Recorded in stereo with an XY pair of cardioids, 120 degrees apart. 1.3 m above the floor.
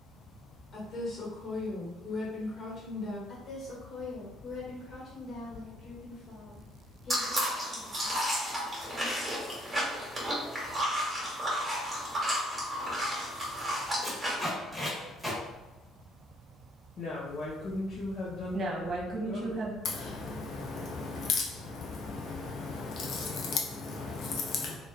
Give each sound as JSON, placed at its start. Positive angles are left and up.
{"t": 0.7, "sound": "a woman speaking", "azimuth_deg": 35, "distance_m": 1.8}
{"t": 3.3, "sound": "a woman speaking", "azimuth_deg": 40, "distance_m": 1.8}
{"t": 7.1, "sound": "chewing", "azimuth_deg": -20, "distance_m": 1.5}
{"t": 14.0, "sound": "tape being pulled", "azimuth_deg": 5, "distance_m": 1.5}
{"t": 17.0, "sound": "a woman speaking", "azimuth_deg": 50, "distance_m": 0.9}
{"t": 18.5, "sound": "a woman speaking", "azimuth_deg": -45, "distance_m": 1.1}
{"t": 19.9, "sound": "a crack", "azimuth_deg": 60, "distance_m": 0.7}